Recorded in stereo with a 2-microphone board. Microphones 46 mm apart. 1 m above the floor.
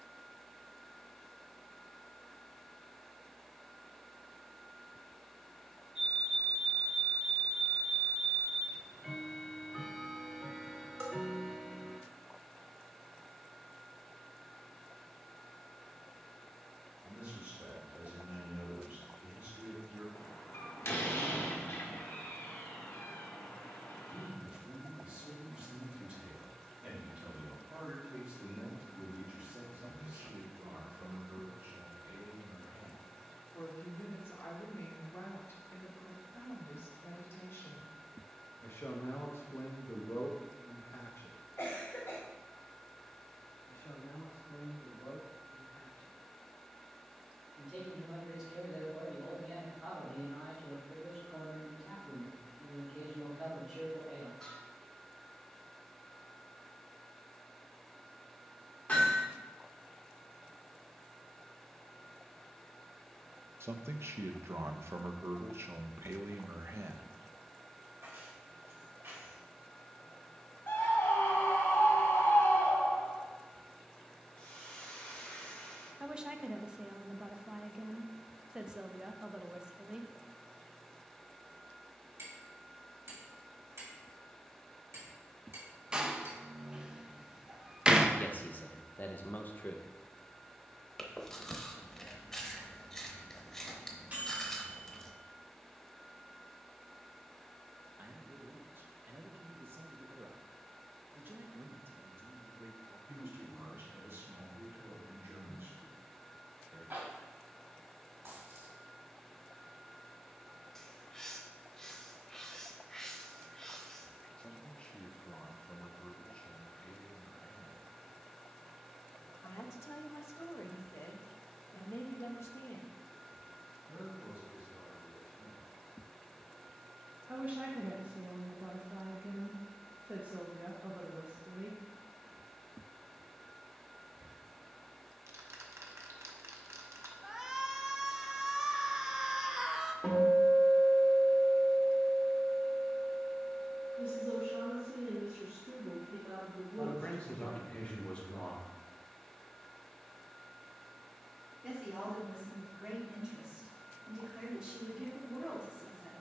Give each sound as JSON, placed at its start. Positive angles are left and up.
{"t": 6.0, "sound": "a fire alarm", "side_deg": -10, "distance_m": 3.0}
{"t": 8.7, "sound": "ticking", "side_deg": -5, "distance_m": 0.5}
{"t": 11.0, "sound": "a bell", "side_deg": -60, "distance_m": 1.3}
{"t": 17.0, "sound": "a man speaking", "side_deg": -65, "distance_m": 1.5}
{"t": 20.1, "sound": "a door slam", "side_deg": 70, "distance_m": 1.2}
{"t": 24.1, "sound": "a man speaking", "side_deg": -30, "distance_m": 2.5}
{"t": 29.7, "sound": "a man speaking", "side_deg": -85, "distance_m": 2.5}
{"t": 33.5, "sound": "a woman speaking", "side_deg": 60, "distance_m": 1.6}
{"t": 38.6, "sound": "a man speaking", "side_deg": 60, "distance_m": 0.9}
{"t": 41.6, "sound": "a cough", "side_deg": 75, "distance_m": 1.8}
{"t": 43.7, "sound": "a man speaking", "side_deg": 75, "distance_m": 1.5}
{"t": 47.6, "sound": "a man speaking", "side_deg": -10, "distance_m": 2.5}
{"t": 54.4, "sound": "dishes clattering", "side_deg": 5, "distance_m": 3.0}
{"t": 58.9, "sound": "hammering", "side_deg": 35, "distance_m": 3.0}
{"t": 63.6, "sound": "a man speaking", "side_deg": -65, "distance_m": 0.5}
{"t": 68.0, "sound": "keys jangling", "side_deg": -75, "distance_m": 2.0}
{"t": 70.7, "sound": "a scream", "side_deg": 65, "distance_m": 2.5}
{"t": 74.4, "sound": "a hiss", "side_deg": 20, "distance_m": 3.0}
{"t": 76.0, "sound": "a woman speaking", "side_deg": -15, "distance_m": 0.5}
{"t": 82.2, "sound": "hammering", "side_deg": -80, "distance_m": 2.5}
{"t": 85.9, "sound": "a door slam", "side_deg": -20, "distance_m": 0.5}
{"t": 88.2, "sound": "a man speaking", "side_deg": 40, "distance_m": 0.6}
{"t": 91.0, "sound": "chewing", "side_deg": 10, "distance_m": 0.8}
{"t": 94.1, "sound": "a microwave", "side_deg": -35, "distance_m": 2.5}
{"t": 98.0, "sound": "a man speaking", "side_deg": -50, "distance_m": 0.8}
{"t": 103.1, "sound": "a man speaking", "side_deg": -70, "distance_m": 2.5}
{"t": 106.9, "sound": "a zipper", "side_deg": -55, "distance_m": 1.5}
{"t": 108.2, "sound": "a dropped coin", "side_deg": -80, "distance_m": 2.5}
{"t": 110.8, "sound": "a bird", "side_deg": 10, "distance_m": 0.6}
{"t": 114.4, "sound": "a man speaking", "side_deg": 25, "distance_m": 0.7}
{"t": 119.4, "sound": "a woman speaking", "side_deg": 80, "distance_m": 0.7}
{"t": 123.9, "sound": "a man speaking", "side_deg": -35, "distance_m": 3.0}
{"t": 127.3, "sound": "a woman speaking", "side_deg": -30, "distance_m": 0.9}
{"t": 134.2, "sound": "ticking", "side_deg": -75, "distance_m": 0.7}
{"t": 137.2, "sound": "a shout", "side_deg": -10, "distance_m": 0.8}
{"t": 140.0, "sound": "a guitar", "side_deg": 0, "distance_m": 1.6}
{"t": 144.0, "sound": "a woman speaking", "side_deg": -45, "distance_m": 1.4}
{"t": 146.8, "sound": "a man speaking", "side_deg": 25, "distance_m": 1.4}
{"t": 151.6, "sound": "a woman speaking", "side_deg": -20, "distance_m": 3.0}